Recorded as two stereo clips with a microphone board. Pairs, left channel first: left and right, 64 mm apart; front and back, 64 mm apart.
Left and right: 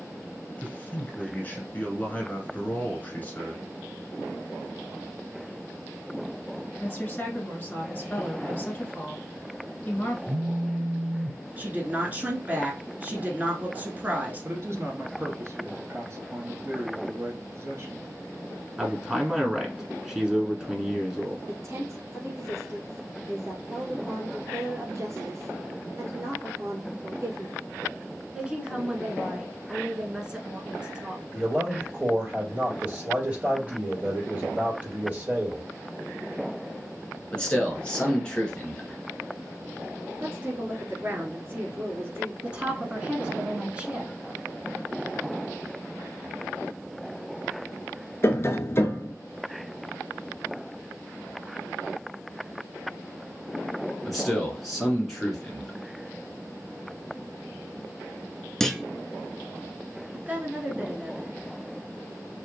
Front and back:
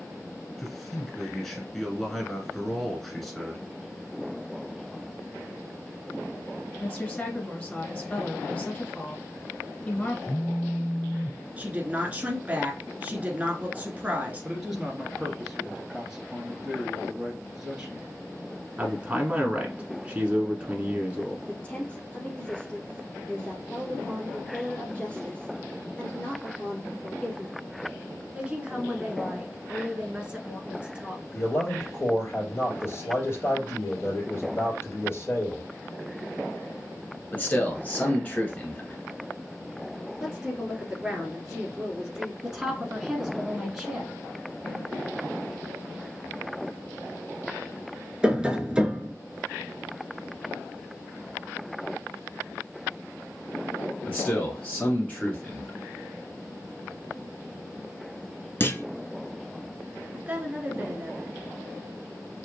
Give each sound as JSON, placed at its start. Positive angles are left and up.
{"t": 0.6, "sound": "a man speaking", "azimuth_deg": 80, "distance_m": 1.5}
{"t": 6.8, "sound": "a woman speaking", "azimuth_deg": 50, "distance_m": 1.6}
{"t": 10.3, "sound": "a phone buzzing", "azimuth_deg": -60, "distance_m": 0.9}
{"t": 11.6, "sound": "a woman speaking", "azimuth_deg": -130, "distance_m": 1.3}
{"t": 14.4, "sound": "a man speaking", "azimuth_deg": -100, "distance_m": 1.6}
{"t": 18.8, "sound": "a man speaking", "azimuth_deg": -155, "distance_m": 1.1}
{"t": 21.5, "sound": "a woman speaking", "azimuth_deg": -65, "distance_m": 2.0}
{"t": 28.3, "sound": "a woman speaking", "azimuth_deg": -140, "distance_m": 1.3}
{"t": 31.3, "sound": "a man speaking", "azimuth_deg": -30, "distance_m": 2.5}
{"t": 37.3, "sound": "a man speaking", "azimuth_deg": 30, "distance_m": 1.6}
{"t": 40.2, "sound": "a woman speaking", "azimuth_deg": -110, "distance_m": 1.9}
{"t": 42.4, "sound": "a woman speaking", "azimuth_deg": -105, "distance_m": 1.0}
{"t": 48.2, "sound": "tapping", "azimuth_deg": 110, "distance_m": 0.7}
{"t": 54.0, "sound": "a man speaking", "azimuth_deg": 5, "distance_m": 1.5}
{"t": 58.6, "sound": "a clunk", "azimuth_deg": 15, "distance_m": 0.5}
{"t": 60.1, "sound": "a woman speaking", "azimuth_deg": -125, "distance_m": 1.4}